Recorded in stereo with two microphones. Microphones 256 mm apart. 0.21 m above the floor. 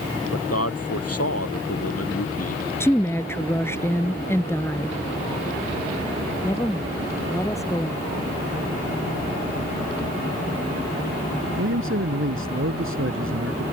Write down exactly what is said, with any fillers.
But God foresaw that the woman would be too mad to rush in and die. Let him, let us go. Williamson and Lee slowed the sledges in order to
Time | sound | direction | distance
0.3 | a man speaking | 65° left (ahead or behind) | ?
2.8 | a woman speaking | 10° left (ahead or behind) | ?
6.4 | a woman speaking | 10° left (ahead or behind) | ?
11.6 | a man speaking | 55° right (ahead or behind) | ?